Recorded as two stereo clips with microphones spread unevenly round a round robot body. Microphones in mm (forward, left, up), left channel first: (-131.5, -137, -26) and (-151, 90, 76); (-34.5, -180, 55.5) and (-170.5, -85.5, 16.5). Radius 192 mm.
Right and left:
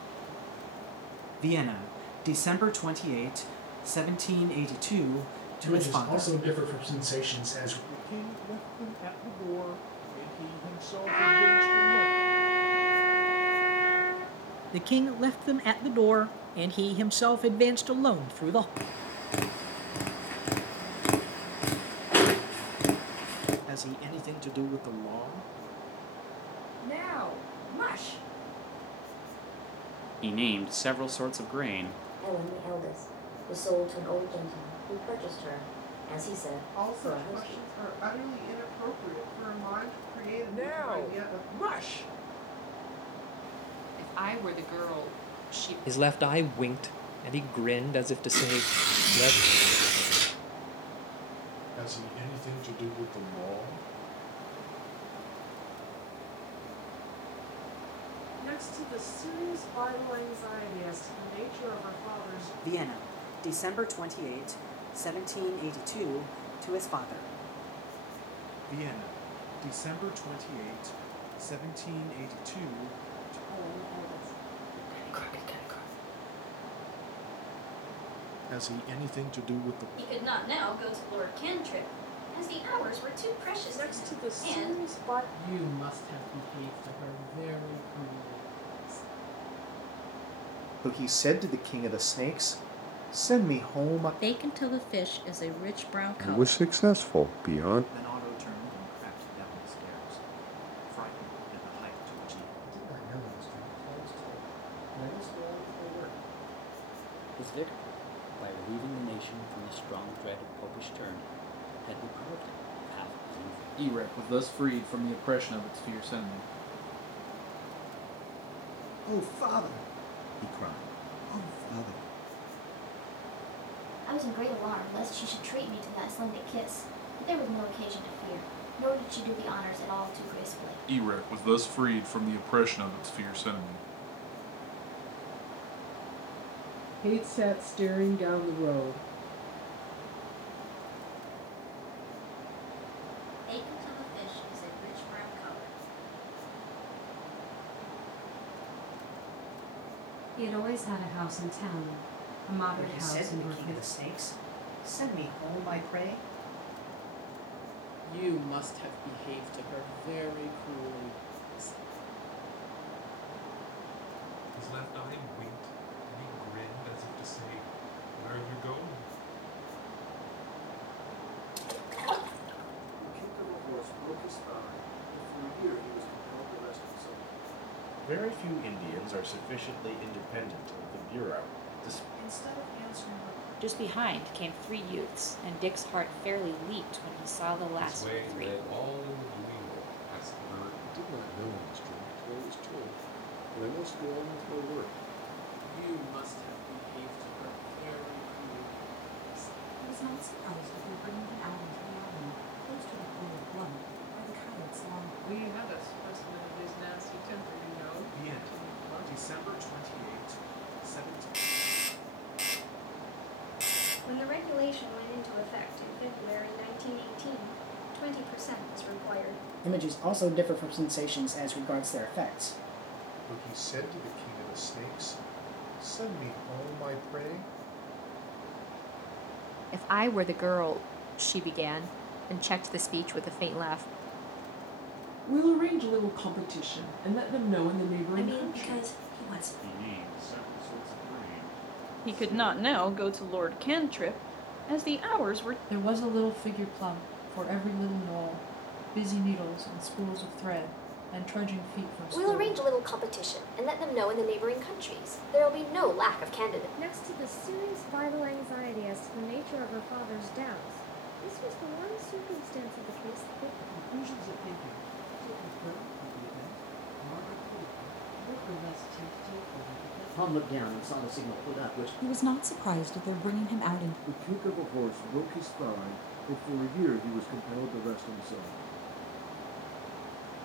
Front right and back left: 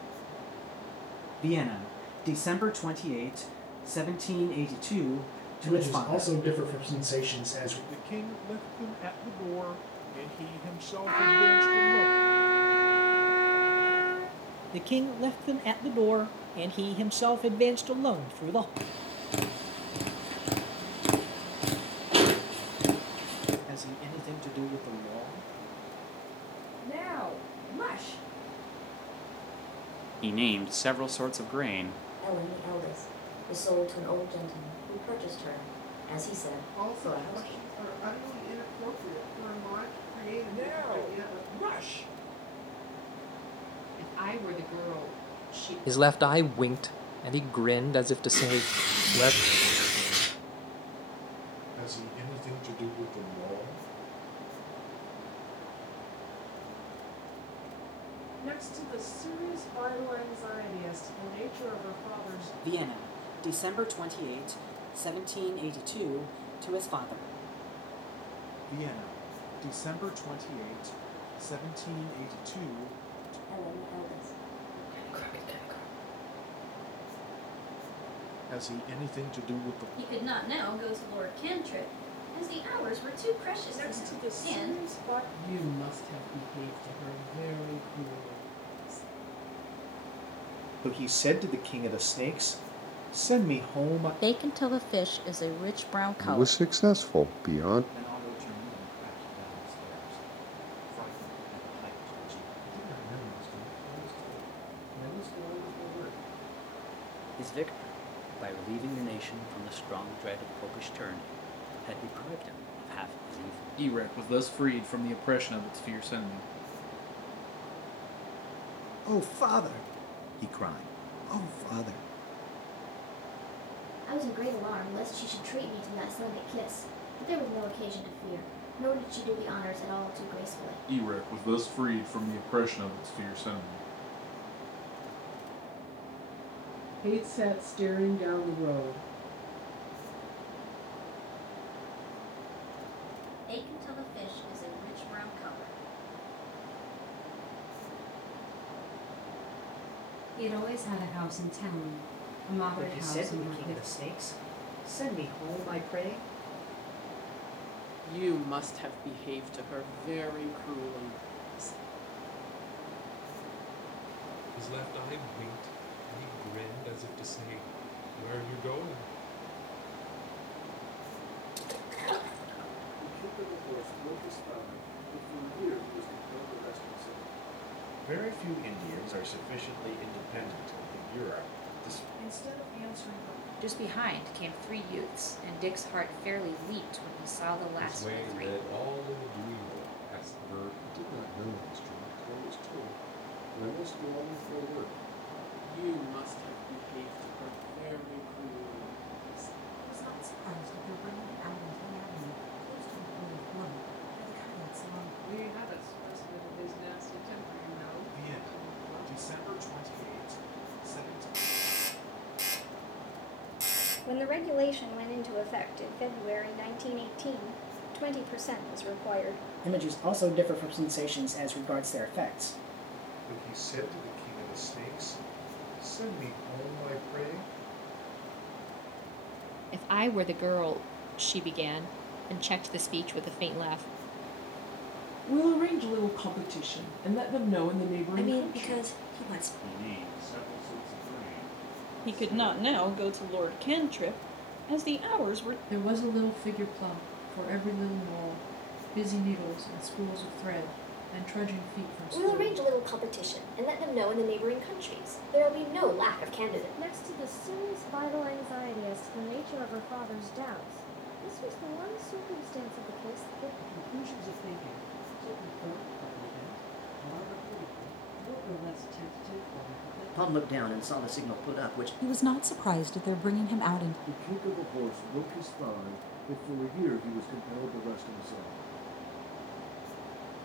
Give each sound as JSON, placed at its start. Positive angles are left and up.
{"t": 1.4, "sound": "a man speaking", "azimuth_deg": 60, "distance_m": 0.9}
{"t": 5.6, "sound": "a man speaking", "azimuth_deg": 35, "distance_m": 6.0}
{"t": 7.9, "sound": "a man speaking", "azimuth_deg": -135, "distance_m": 1.3}
{"t": 11.1, "sound": "a trumpet", "azimuth_deg": -150, "distance_m": 2.5}
{"t": 14.7, "sound": "a man speaking", "azimuth_deg": 150, "distance_m": 0.7}
{"t": 18.8, "sound": "tapping", "azimuth_deg": -160, "distance_m": 1.4}
{"t": 23.7, "sound": "a man speaking", "azimuth_deg": 125, "distance_m": 0.9}
{"t": 26.8, "sound": "a woman speaking", "azimuth_deg": 70, "distance_m": 1.9}
{"t": 30.2, "sound": "a man speaking", "azimuth_deg": -140, "distance_m": 1.0}
{"t": 32.2, "sound": "a woman speaking", "azimuth_deg": 0, "distance_m": 2.5}
{"t": 36.8, "sound": "a woman speaking", "azimuth_deg": 110, "distance_m": 1.9}
{"t": 40.5, "sound": "a woman speaking", "azimuth_deg": -170, "distance_m": 2.5}
{"t": 44.0, "sound": "a woman speaking", "azimuth_deg": 100, "distance_m": 1.6}
{"t": 45.9, "sound": "a man speaking", "azimuth_deg": -110, "distance_m": 0.7}
{"t": 48.3, "sound": "tearing paper", "azimuth_deg": 65, "distance_m": 2.0}
{"t": 51.8, "sound": "a man speaking", "azimuth_deg": 170, "distance_m": 3.5}
{"t": 58.4, "sound": "a woman speaking", "azimuth_deg": 65, "distance_m": 5.0}
{"t": 62.6, "sound": "a man speaking", "azimuth_deg": -155, "distance_m": 1.9}
{"t": 68.7, "sound": "a man speaking", "azimuth_deg": 30, "distance_m": 0.9}
{"t": 73.5, "sound": "a woman speaking", "azimuth_deg": 10, "distance_m": 1.8}
{"t": 74.9, "sound": "whispering", "azimuth_deg": 95, "distance_m": 7.5}
{"t": 78.5, "sound": "a man speaking", "azimuth_deg": 90, "distance_m": 0.6}
{"t": 80.0, "sound": "a woman speaking", "azimuth_deg": 110, "distance_m": 5.0}
{"t": 83.7, "sound": "a woman speaking", "azimuth_deg": 175, "distance_m": 3.5}
{"t": 85.3, "sound": "a woman speaking", "azimuth_deg": 30, "distance_m": 5.5}
{"t": 90.8, "sound": "a man speaking", "azimuth_deg": -175, "distance_m": 1.3}
{"t": 94.2, "sound": "a woman speaking", "azimuth_deg": -110, "distance_m": 1.1}
{"t": 96.2, "sound": "a man speaking", "azimuth_deg": -165, "distance_m": 0.6}
{"t": 97.9, "sound": "a man speaking", "azimuth_deg": 115, "distance_m": 1.5}
{"t": 102.6, "sound": "a man speaking", "azimuth_deg": 85, "distance_m": 5.0}
{"t": 107.4, "sound": "a man speaking", "azimuth_deg": -135, "distance_m": 1.5}
{"t": 113.8, "sound": "a man speaking", "azimuth_deg": 0, "distance_m": 0.7}
{"t": 119.0, "sound": "a man speaking", "azimuth_deg": -55, "distance_m": 1.0}
{"t": 124.1, "sound": "a woman speaking", "azimuth_deg": 100, "distance_m": 5.5}
{"t": 130.9, "sound": "a man speaking", "azimuth_deg": 90, "distance_m": 1.2}
{"t": 137.0, "sound": "a woman speaking", "azimuth_deg": 155, "distance_m": 1.2}
{"t": 143.5, "sound": "a woman speaking", "azimuth_deg": 45, "distance_m": 5.5}
{"t": 150.4, "sound": "a woman speaking", "azimuth_deg": 55, "distance_m": 5.0}
{"t": 152.8, "sound": "a man speaking", "azimuth_deg": 55, "distance_m": 1.6}
{"t": 158.0, "sound": "a woman speaking", "azimuth_deg": -135, "distance_m": 2.5}
{"t": 164.6, "sound": "a man speaking", "azimuth_deg": -80, "distance_m": 3.5}
{"t": 171.6, "sound": "a splash", "azimuth_deg": 170, "distance_m": 4.5}
{"t": 173.0, "sound": "a man speaking", "azimuth_deg": 90, "distance_m": 6.5}
{"t": 178.1, "sound": "a man speaking", "azimuth_deg": 160, "distance_m": 3.5}
{"t": 182.2, "sound": "a woman speaking", "azimuth_deg": 75, "distance_m": 5.0}
{"t": 183.6, "sound": "a woman speaking", "azimuth_deg": 165, "distance_m": 1.7}
{"t": 187.8, "sound": "a man speaking", "azimuth_deg": 85, "distance_m": 5.0}
{"t": 190.8, "sound": "a man speaking", "azimuth_deg": 155, "distance_m": 2.0}
{"t": 195.6, "sound": "a woman speaking", "azimuth_deg": 80, "distance_m": 6.0}
{"t": 199.8, "sound": "a woman speaking", "azimuth_deg": 100, "distance_m": 4.5}
{"t": 205.2, "sound": "a woman speaking", "azimuth_deg": 105, "distance_m": 3.5}
{"t": 208.1, "sound": "a man speaking", "azimuth_deg": 125, "distance_m": 3.5}
{"t": 211.3, "sound": "a doorbell", "azimuth_deg": -160, "distance_m": 2.0}
{"t": 214.1, "sound": "a woman speaking", "azimuth_deg": -85, "distance_m": 2.5}
{"t": 219.6, "sound": "a man speaking", "azimuth_deg": 180, "distance_m": 1.7}
{"t": 223.3, "sound": "a man speaking", "azimuth_deg": 170, "distance_m": 3.5}
{"t": 229.7, "sound": "a woman speaking", "azimuth_deg": -170, "distance_m": 0.8}
{"t": 235.3, "sound": "a woman speaking", "azimuth_deg": 30, "distance_m": 1.1}
{"t": 238.2, "sound": "a woman speaking", "azimuth_deg": -75, "distance_m": 2.5}
{"t": 239.6, "sound": "a man speaking", "azimuth_deg": 35, "distance_m": 1.3}
{"t": 242.1, "sound": "a woman speaking", "azimuth_deg": -170, "distance_m": 1.4}
{"t": 245.7, "sound": "a woman speaking", "azimuth_deg": 165, "distance_m": 4.0}
{"t": 252.1, "sound": "a woman speaking", "azimuth_deg": -170, "distance_m": 3.5}
{"t": 256.8, "sound": "a woman speaking", "azimuth_deg": 165, "distance_m": 0.9}
{"t": 263.6, "sound": "a man speaking", "azimuth_deg": 55, "distance_m": 5.0}
{"t": 270.1, "sound": "a man speaking", "azimuth_deg": -25, "distance_m": 1.3}
{"t": 272.0, "sound": "a woman speaking", "azimuth_deg": -100, "distance_m": 1.2}
{"t": 274.1, "sound": "a man speaking", "azimuth_deg": 145, "distance_m": 1.0}